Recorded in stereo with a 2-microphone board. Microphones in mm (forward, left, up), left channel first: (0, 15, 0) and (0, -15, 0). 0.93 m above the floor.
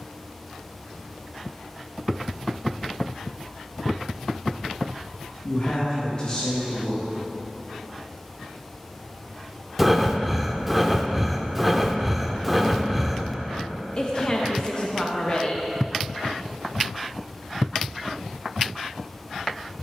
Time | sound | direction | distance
5.4 | a man speaking | 35° left (ahead or behind) | 1.5 m
9.8 | breathing | 5° right (ahead or behind) | 0.6 m
14.0 | a woman speaking | 35° left (ahead or behind) | 0.8 m